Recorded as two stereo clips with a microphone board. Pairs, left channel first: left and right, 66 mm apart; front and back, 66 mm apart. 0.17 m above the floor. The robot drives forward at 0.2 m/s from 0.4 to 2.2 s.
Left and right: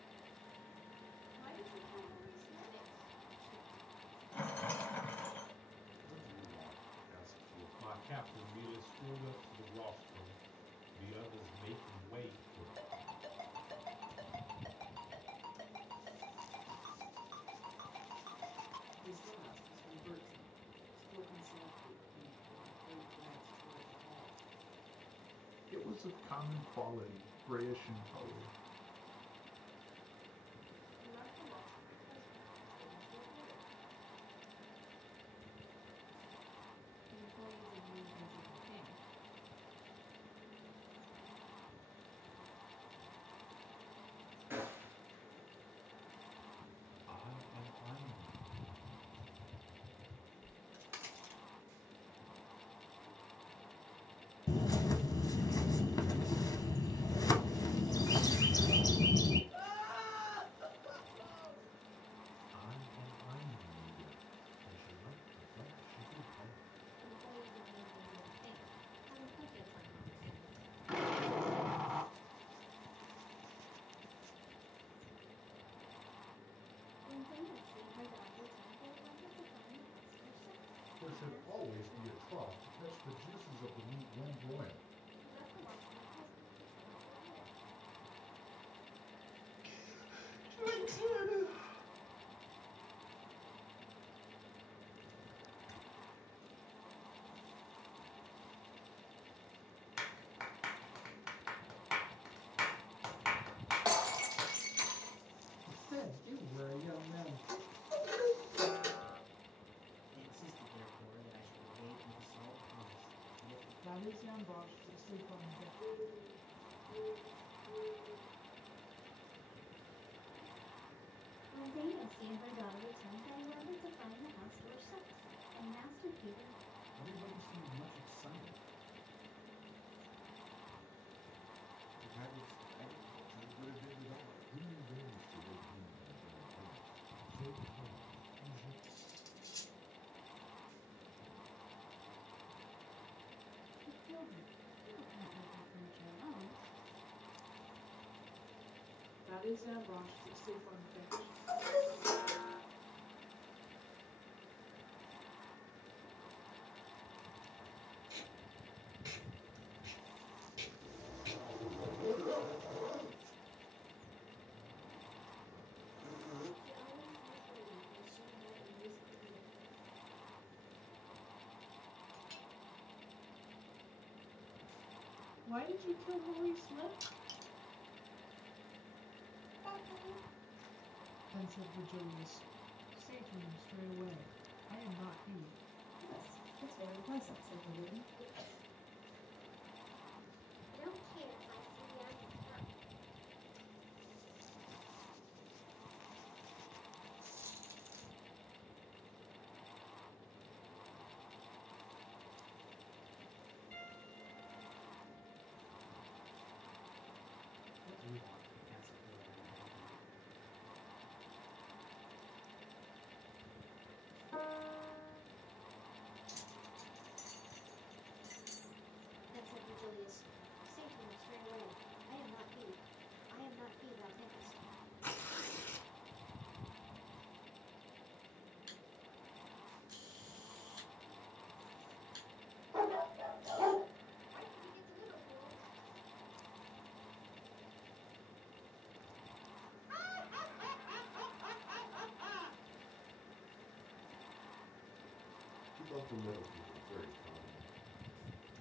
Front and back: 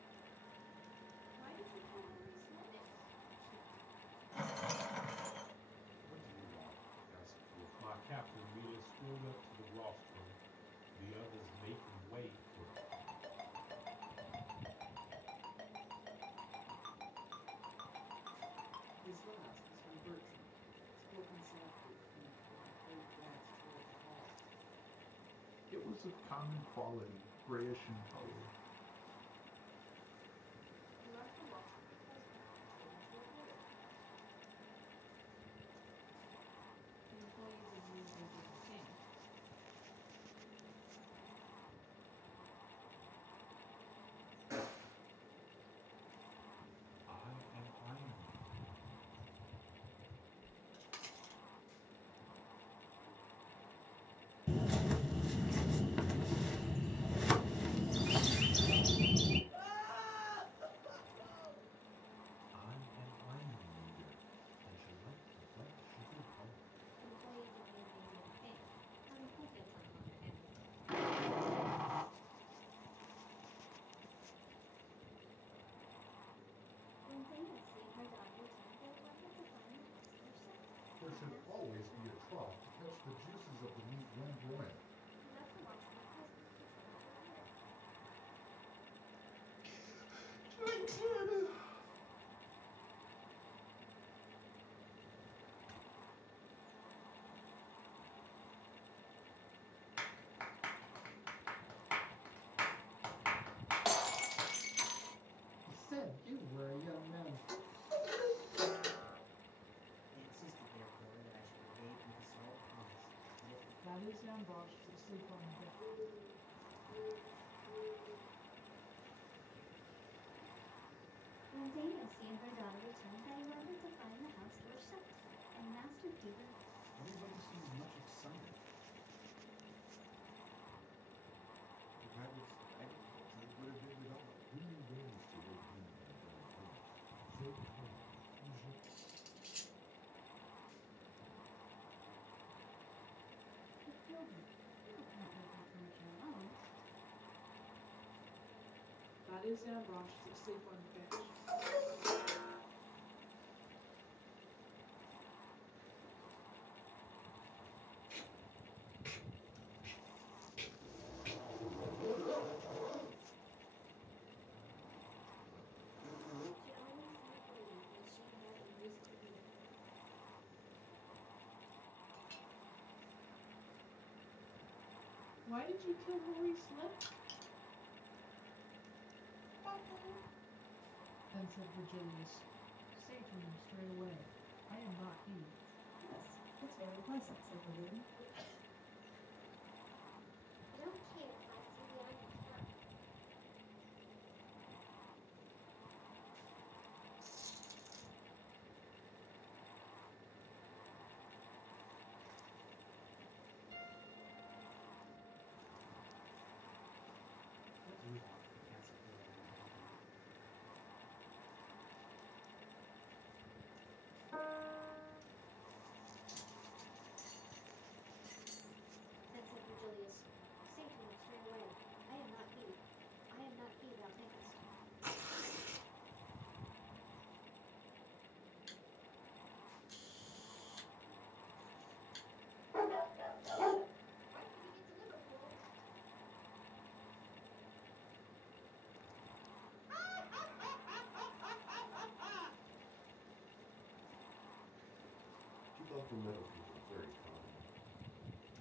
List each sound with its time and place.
1.4 s a woman speaking: 160° left, 1.3 m; by 4.2 s 165° left, 1.4 m
4.3 s a rattle: 85° left, 0.6 m
6.1 s a man speaking: 65° right, 1.4 m
7.8 s a man speaking: 165° right, 1.7 m
12.8 s a ringtone: 105° right, 1.0 m
19.0 s a woman speaking: 165° left, 2.0 m
25.7 s a man speaking: 40° right, 1.1 m
31.0 s a woman speaking: 100° right, 1.7 m
37.1 s a woman speaking: 85° right, 2 m
44.5 s a gunshot: 140° right, 0.9 m
47.1 s a man speaking: 140° left, 1.7 m
48.4 s tapping: 40° right, 1.0 m
50.4 s a crack: 125° right, 1.4 m
54.5 s a bird: 90° left, 0.6 m
59.5 s crying: 165° right, 2.0 m
62.5 s a man speaking: 155° left, 1.8 m
67.0 s a woman speaking: 150° right, 1.3 m
70.9 s an explosion: 155° right, 0.7 m
77.1 s a woman speaking: 90° right, 1.7 m
81.0 s a man speaking: 170° left, 2 m
85.2 s a woman speaking: 115° right, 1.5 m
89.6 s a sneeze: 60° right, 1.4 m
95.7 s snoring: 120° left, 1.1 m
100.0 s a clap: 165° right, 0.9 m
103.8 s breaking glass: 95° right, 1.0 m
105.7 s a woman speaking: 115° right, 1.4 m
107.5 s a chime: 105° right, 2 m
110.1 s a man speaking: 175° right, 2 m
113.8 s a woman speaking: 105° left, 1.2 m
115.8 s a bird: 100° right, 1.7 m
121.5 s a woman speaking: 120° right, 1.6 m
127.0 s a man speaking: 110° right, 1.3 m
132.0 s a man speaking: 140° left, 1.4 m
134.5 s a man speaking: 145° right, 1.3 m
138.8 s cutlery clinking: 110° left, 1.5 m
143.9 s a woman speaking: 5° right, 1.1 m
149.3 s a woman speaking: 100° right, 1.9 m
151.1 s a chime: 115° left, 1.6 m
158.1 s tape being pulled: 70° right, 1.3 m
160.8 s a zipper: 80° right, 1.8 m
166.6 s a woman speaking: 175° right, 1.4 m
172.1 s a clink: 5° right, 1.0 m
175.5 s a woman speaking: 70° right, 1.3 m
177.0 s crushing: 65° right, 0.9 m
179.6 s a child speaking: 25° left, 0.7 m
181.3 s a woman speaking: 20° right, 1.1 m
186.0 s a woman speaking: 140° left, 1.6 m
188.2 s a sneeze: 90° right, 2 m
190.7 s a woman speaking: 170° left, 1.8 m
197.2 s a dropped coin: 135° right, 0.5 m
203.7 s a piano: 165° left, 1.6 m
207.8 s a man speaking: 50° right, 1.2 m
214.3 s a piano: 130° left, 1.4 m
216.3 s keys jangling: 75° right, 1.7 m
219.3 s a woman speaking: 175° right, 1.3 m
225.0 s tearing paper: 140° left, 0.6 m
228.7 s a camera shutter: 90° right, 1.5 m
232.7 s a dog barking: 65° right, 1.3 m
234.3 s a woman speaking: 130° right, 1.5 m
239.9 s laughter: 140° right, 1.5 m
245.8 s a man speaking: 160° left, 1.3 m